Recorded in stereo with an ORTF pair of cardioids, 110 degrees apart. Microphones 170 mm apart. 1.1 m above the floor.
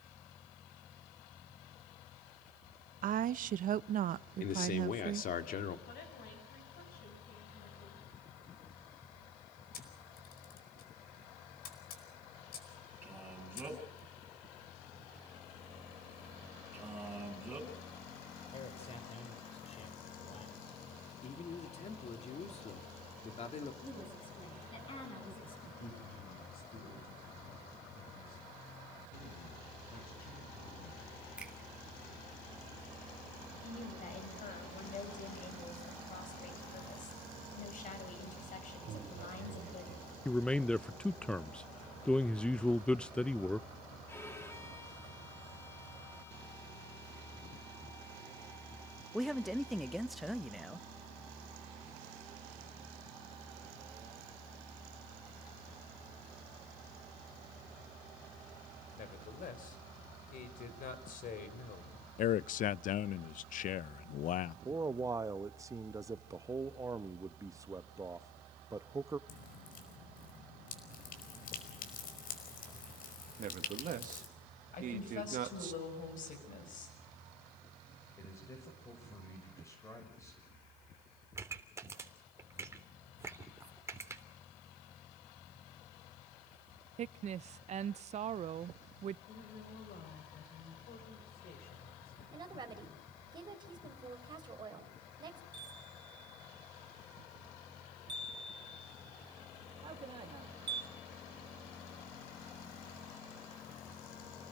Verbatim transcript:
I should hope not. In the same Humphrey. way, I saw our general. Time's up. Time's up. Even in the temple of Jerusalem, the Babylon. He was explained, and Anna was explained. He knew that in her were no dim angles of prostrate purpose, no shadowy intersections of the lines of living. He remained there for two terms, doing his usual good steady work. We haven't anything against her, you know. Nevertheless, he did not say no. Eric sat down in his chair and laughed. For a while, it seemed as if the whole army would be swept off, but Hooker... Nevertheless, he did not... I confess to a little homesickness. It is difficult for me to describe this. Sickness and sorrow with... Another remedy. Give a teaspoonful of castor oil. Next... How can I help?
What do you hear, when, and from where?
3.0 s a woman speaking: 55° right, 0.8 m
4.4 s a man speaking: 55° left, 2.5 m
5.9 s a woman speaking: 70° left, 9 m
9.7 s a camera shutter: 65° left, 5 m
13.0 s a man speaking: 10° right, 9 m
18.5 s a man speaking: 35° left, 5 m
21.2 s a man speaking: 40° left, 3 m
23.8 s a woman speaking: 30° left, 8.5 m
25.8 s a man speaking: 60° left, 9 m
31.4 s a finger snap: 5° right, 3.5 m
33.6 s a woman speaking: 50° left, 7.5 m
38.9 s a man speaking: 65° right, 3.5 m
40.2 s a man speaking: 5° left, 0.5 m
44.1 s a violin: 15° left, 3 m
49.1 s a man speaking: straight ahead, 0.8 m
59.0 s a man speaking: 55° left, 4 m
62.2 s a man speaking: 55° left, 0.5 m
64.7 s a man speaking: 20° right, 1.0 m
69.3 s dripping: 55° left, 5 m
73.4 s a man speaking: 55° right, 1.8 m
74.7 s a woman speaking: 50° left, 6.5 m
78.2 s a man speaking: 15° left, 6.5 m
81.3 s a pop: 15° right, 3.5 m
87.0 s a woman speaking: 45° right, 0.6 m
89.3 s a woman speaking: 60° left, 5 m
92.3 s a woman speaking: 25° right, 4.5 m
95.5 s a chime: 25° right, 5.5 m
99.8 s a man speaking: 30° right, 2 m